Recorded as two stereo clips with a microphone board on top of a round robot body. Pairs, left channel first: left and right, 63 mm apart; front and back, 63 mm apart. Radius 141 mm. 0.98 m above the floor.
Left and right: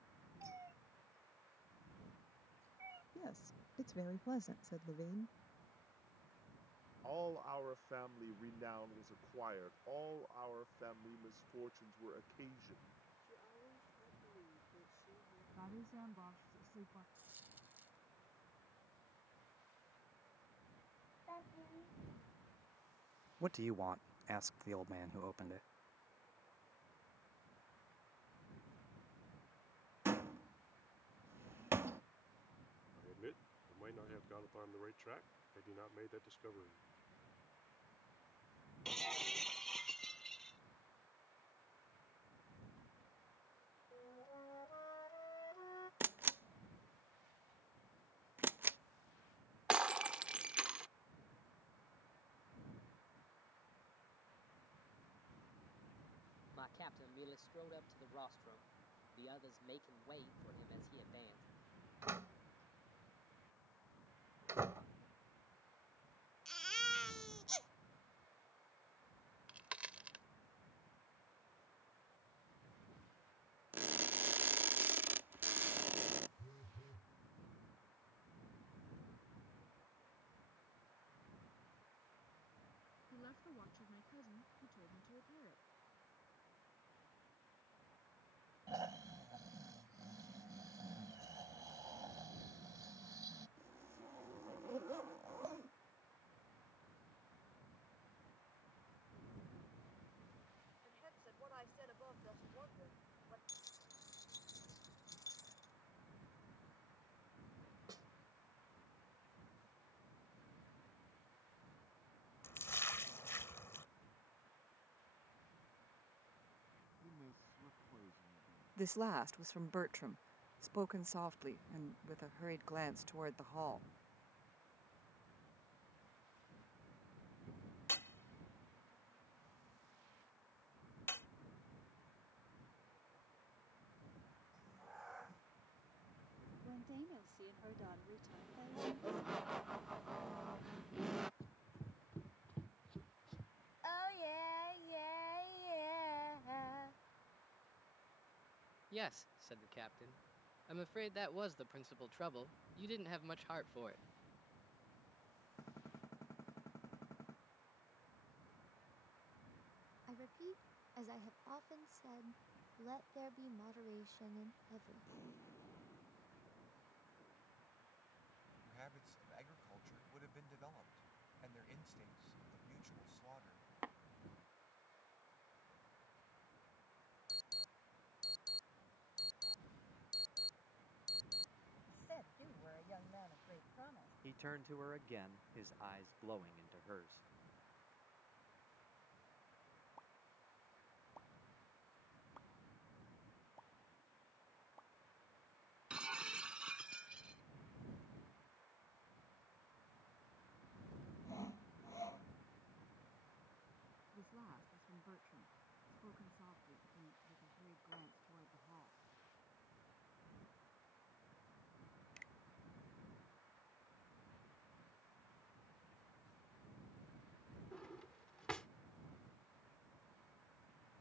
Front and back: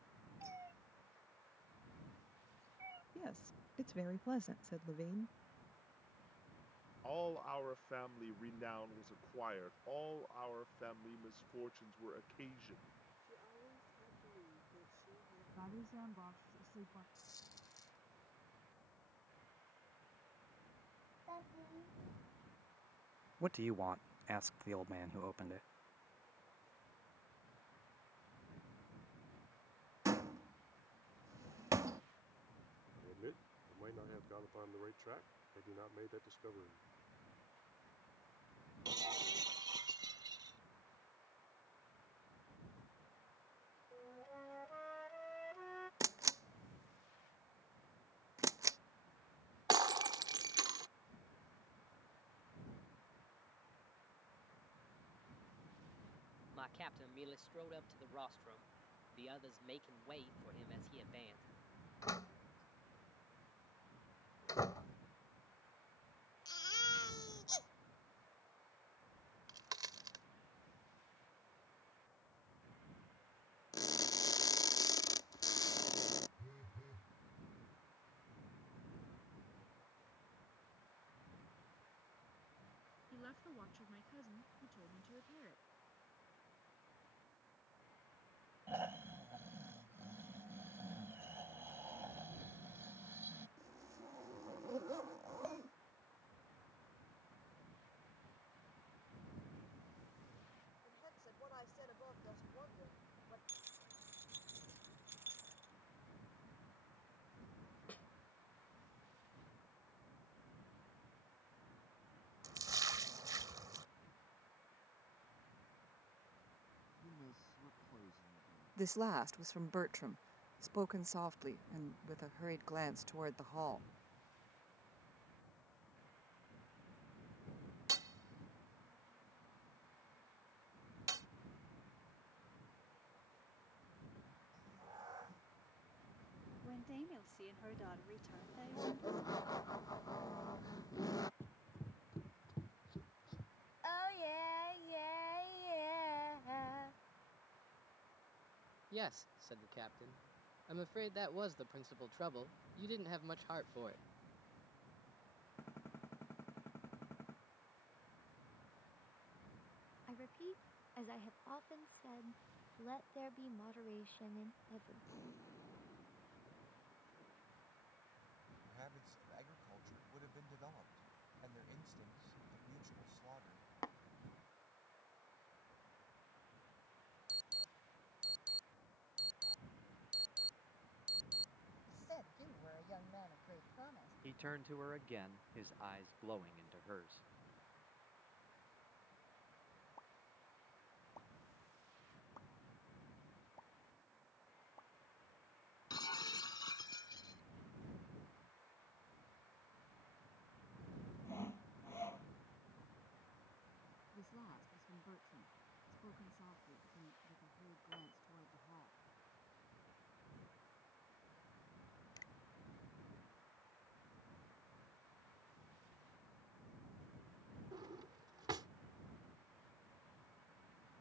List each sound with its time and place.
0.4 s a cat meowing: 135° right; by 3.0 s 140° right
3.1 s a woman speaking: 75° left
7.0 s a man speaking: 75° right
13.2 s a woman speaking: 135° left
15.6 s a woman speaking: 135° right
17.1 s a dropped coin: 25° right
21.3 s a child speaking: 150° left
23.4 s a man speaking: 130° right
30.1 s a door slam: 140° right
33.0 s a man speaking: 175° left
38.9 s breaking glass: 175° left
43.9 s a flute: 85° left
46.0 s a camera shutter: 145° right
49.7 s breaking glass: 165° right
56.5 s a man speaking: 100° left
62.0 s a door slam: 35° right
66.5 s a baby crying: 10° left
69.2 s a crack: 160° right
73.7 s crushing: 25° right
76.4 s a phone buzzing: 75° left
83.1 s a woman speaking: 85° left
88.7 s snoring: 125° right
93.6 s a zipper: 140° right
95.4 s a clink: 80° right
100.8 s a woman speaking: 20° right
103.5 s keys jangling: 125° left
107.9 s a snare drum: 65° right
112.4 s a splash: 145° left
117.0 s a man speaking: 30° right
118.8 s a woman speaking: 140° right
127.9 s hammering: 145° left
134.5 s a cat meowing: 170° right
136.6 s a woman speaking: 85° right
138.3 s laughter: 5° right
141.4 s running footsteps: 55° left; by 143.5 s straight ahead
143.8 s singing: 45° left
148.9 s a man speaking: 175° right
155.6 s a gunshot: 50° left
160.1 s a woman speaking: 65° right
165.1 s an explosion: 40° left
168.6 s a man speaking: 175° right
173.8 s tapping: 25° right
177.3 s an alarm: 105° left
181.9 s a woman speaking: 35° left
184.2 s a man speaking: 125° right
190.0 s a pop: 15° left
195.9 s breaking glass: 15° right
201.2 s sawing: 50° left
204.1 s a woman speaking: 20° right
207.9 s a piano: 110° left
212.2 s a finger snap: 10° left
217.7 s a drawer: 170° left